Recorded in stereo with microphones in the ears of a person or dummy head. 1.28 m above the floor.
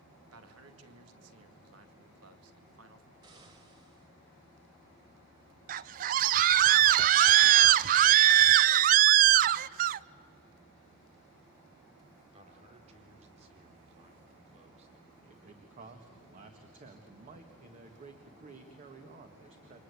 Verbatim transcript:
about one hundred juniors and seniors from classroom clubs and final. Last attempt might, in a great degree, carry on.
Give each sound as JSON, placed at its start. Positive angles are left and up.
{"t": 0.3, "sound": "a man speaking", "side_deg": -80, "distance_m": 2.0}
{"t": 3.2, "sound": "an explosion", "side_deg": -20, "distance_m": 1.2}
{"t": 5.7, "sound": "a scream", "side_deg": -45, "distance_m": 0.5}
{"t": 12.3, "sound": "a man speaking", "side_deg": -35, "distance_m": 4.0}
{"t": 15.2, "sound": "a man speaking", "side_deg": -40, "distance_m": 1.6}